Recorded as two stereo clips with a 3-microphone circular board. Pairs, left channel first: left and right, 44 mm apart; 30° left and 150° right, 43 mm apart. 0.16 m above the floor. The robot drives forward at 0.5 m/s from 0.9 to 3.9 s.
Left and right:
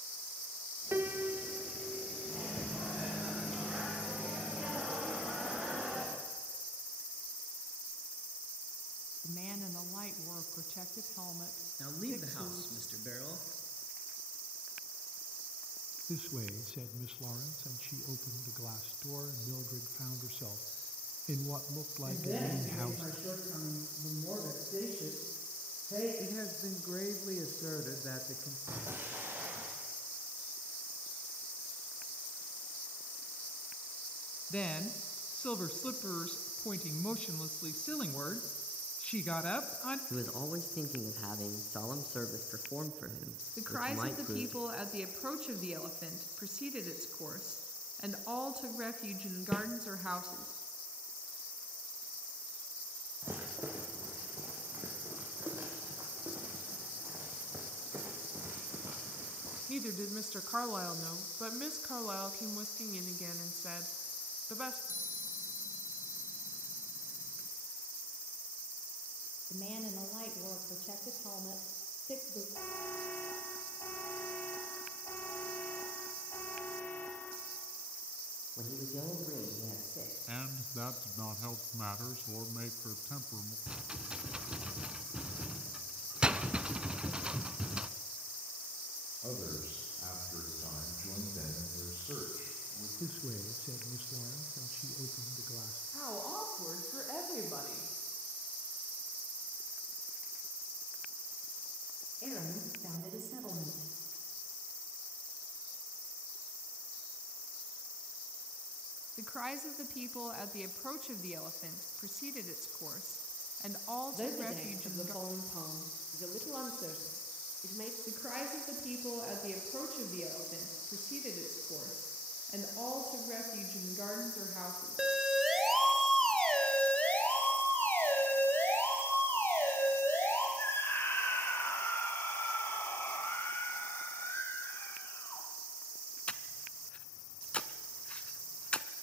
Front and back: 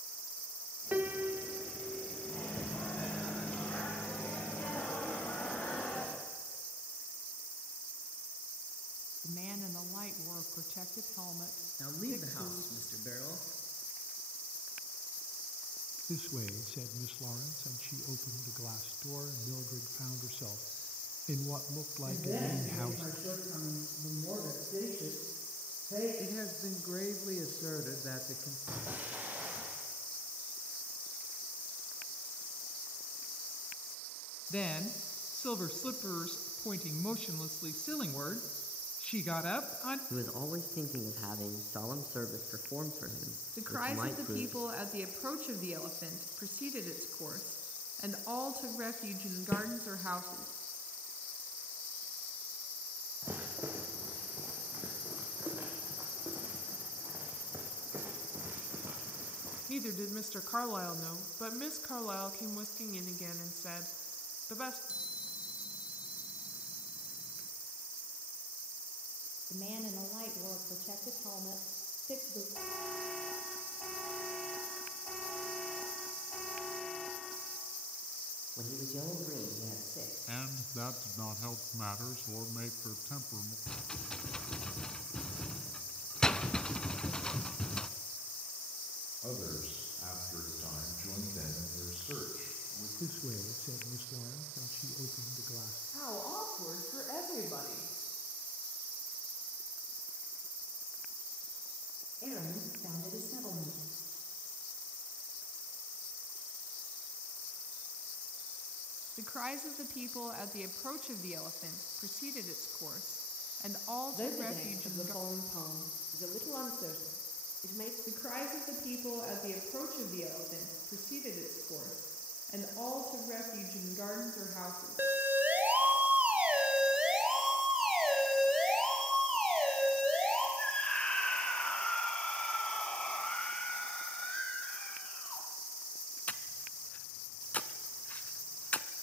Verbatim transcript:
The man in the light wore a protective helmet. Now leave the house, Mister Barrow. This way, said Miss Lawrence, and she opened the glass door, and Mildred found herself in what looked like a main house. The more vexatious. Hey, it has been gravely asserted that the Then, Silver Slippers pointing motionlessly ceilingward, she got up on... He was always thinking of having solemn service performed for him. The cries of the people at the approach of the elephant preceded its course, and all took refuge in gardens or houses. Neither did Mister Carlyle know, but Miss Carlyle came whisking in again and said, "The best..." The man in the light wore a protective helmet, thick boots. When he was young and green, he had six. And that did not help matters or make her temper more. Others, after a time, joined them in their search. This way, said Miss Lawrence, and she opened the glass. How awkward for everybody. Aaron founded a settlement. The cries of the people at the approach of the elephant preceded its course, and all took refuge in the following poem is a little uncertain. It makes the cries of the people at the approach of the elephant preceded its course, and all took refuge in gardens or houses.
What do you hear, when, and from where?
0.9 s a piano: 105° right, 0.5 m; by 2.5 s 150° right, 1.1 m
2.2 s a microwave: 10° right, 9.5 m
9.2 s a woman speaking: 170° left, 1.6 m
11.8 s a man speaking: 10° left, 3 m
16.1 s a man speaking: 110° right, 1.0 m
22.1 s a woman speaking: 145° right, 7 m
26.2 s a man speaking: 80° left, 1.8 m
28.7 s an explosion: 105° right, 4.5 m
34.5 s a woman speaking: 65° left, 1.2 m
40.1 s a man speaking: 175° right, 1.4 m
43.6 s a woman speaking: 145° right, 1.8 m
49.5 s a snare drum: 5° right, 0.7 m
53.2 s a rattle: 110° right, 4.5 m
59.7 s a woman speaking: 35° right, 1.2 m
64.9 s a chime: 90° right, 2.0 m
69.5 s a woman speaking: 155° left, 4.5 m
72.5 s a buzzer: 105° left, 3.5 m
78.6 s a man speaking: 110° left, 6 m
80.3 s a man speaking: 75° right, 1.0 m
83.7 s a rattle: 30° right, 0.8 m
89.2 s a man speaking: 75° right, 7.5 m
93.0 s a man speaking: 130° right, 1.6 m
95.9 s a woman speaking: 10° left, 5.5 m
102.2 s a woman speaking: 175° right, 9.5 m
109.2 s a woman speaking: 150° right, 1.1 m
114.1 s a woman speaking: 10° right, 3 m
118.1 s a woman speaking: 10° right, 4 m
125.0 s a siren: 150° right, 2.5 m; by 130.5 s 105° left, 5.5 m
130.6 s a scream: 95° left, 3.5 m
136.3 s breathing: 50° left, 0.9 m